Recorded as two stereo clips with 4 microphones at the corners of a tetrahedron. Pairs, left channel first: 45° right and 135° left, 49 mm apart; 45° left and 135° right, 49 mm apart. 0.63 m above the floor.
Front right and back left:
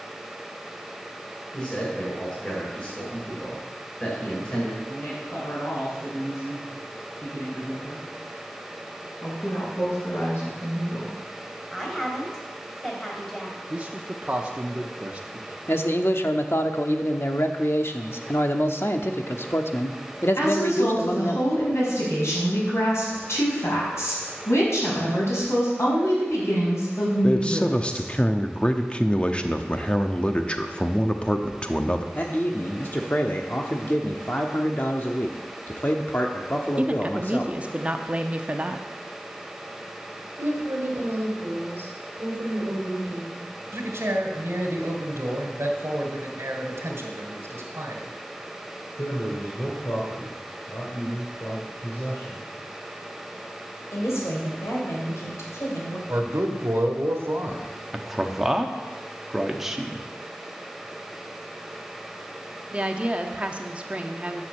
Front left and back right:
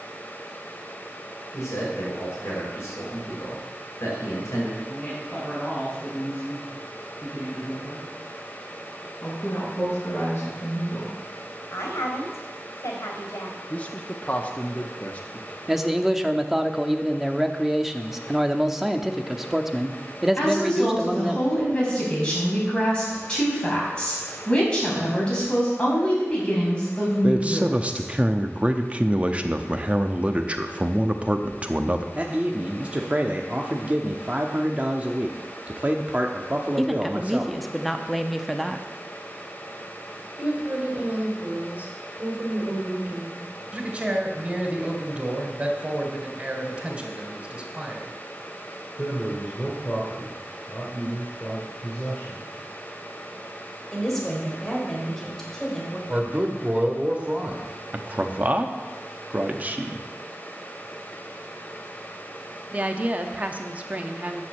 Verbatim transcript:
He said they were altogether peaceful people, that he intended if we made a fire at all, it would easily be put into the water. Have we not both arrived at the meal? I haven't, said Happy Jack. This was the costume that best fit. As the English are methodical even in their recreations and are the most scientific of sportsmen, it has As been reduced among them. As a result of the whole investigation, we grasped two facts, which, however, disclose only the beginnings of They had set us to carrying a great accumulation of Maharan literature from one apartment to another. That evening, Mister Fraley offered to give me five hundred dollars a week to play the part of Buffalo Even Bill myself. Even Epimetheus would not blame me for that. You took a chair near the open door and bent forward with an air of attention that was disquieting. There was no property, not even private possession. In this way, the bad man came to kill him. Are good broiled or fried? A cravat? Cried she. The idea of passing the spring and having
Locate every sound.
1.5 s a man speaking: 15° left, 6.5 m
4.9 s a woman speaking: 30° right, 5.5 m
9.2 s a woman speaking: 5° right, 6.5 m
11.7 s a woman speaking: 30° left, 3.5 m
13.7 s a man speaking: 85° left, 0.9 m
15.7 s a man speaking: 55° right, 0.9 m
20.4 s a woman speaking: 25° right, 5.5 m
27.2 s a man speaking: 95° right, 0.8 m
32.1 s a man speaking: 85° right, 0.9 m
36.8 s a woman speaking: 135° left, 0.8 m
40.4 s a woman speaking: 170° left, 3 m
43.7 s a man speaking: 160° left, 2.5 m
49.0 s a man speaking: 20° right, 2.5 m
53.9 s a woman speaking: 40° right, 3.5 m
56.1 s a man speaking: 160° left, 1.7 m
57.9 s a man speaking: 150° right, 0.9 m
62.7 s a woman speaking: straight behind, 0.9 m